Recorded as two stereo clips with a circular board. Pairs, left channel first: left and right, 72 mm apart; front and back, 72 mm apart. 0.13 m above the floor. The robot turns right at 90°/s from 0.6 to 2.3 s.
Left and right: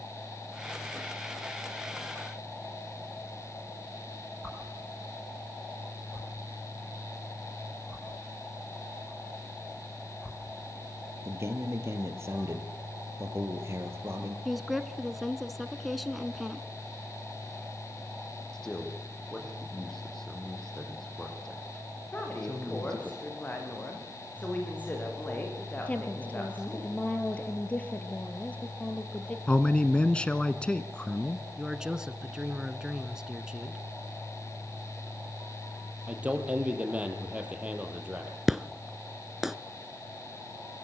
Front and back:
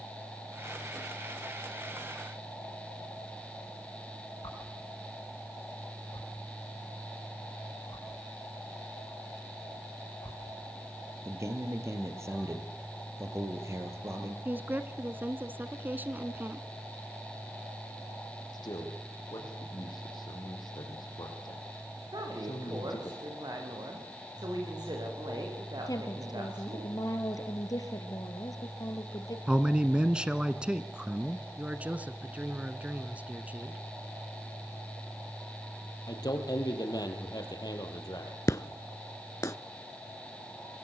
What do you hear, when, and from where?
4.4 s a whoosh: straight ahead, 5.5 m
11.2 s a man speaking: 135° right, 3.5 m
14.4 s a woman speaking: straight behind, 1.1 m
18.5 s a man speaking: 10° left, 5.5 m
22.1 s a woman speaking: 155° left, 8.5 m
25.9 s a woman speaking: 25° left, 2.5 m
29.5 s a man speaking: 135° left, 1.1 m
31.6 s a man speaking: 155° right, 1.1 m
36.1 s a man speaking: 20° right, 3.5 m
38.5 s an explosion: 5° right, 0.6 m